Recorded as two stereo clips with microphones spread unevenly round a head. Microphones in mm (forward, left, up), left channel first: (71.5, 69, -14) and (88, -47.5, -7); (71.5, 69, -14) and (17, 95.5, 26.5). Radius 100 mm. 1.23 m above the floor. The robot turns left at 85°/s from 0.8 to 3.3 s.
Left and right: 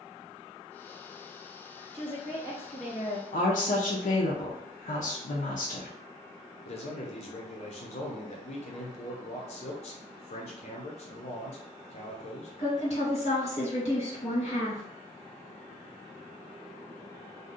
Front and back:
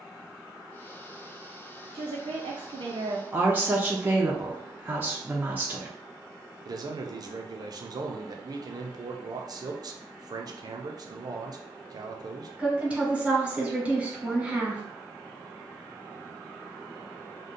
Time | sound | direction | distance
1.9 | a woman speaking | 150° right | 0.6 m
3.3 | a woman speaking | 95° left | 0.7 m
6.7 | a man speaking | 110° left | 0.7 m
12.6 | a woman speaking | 75° left | 1.7 m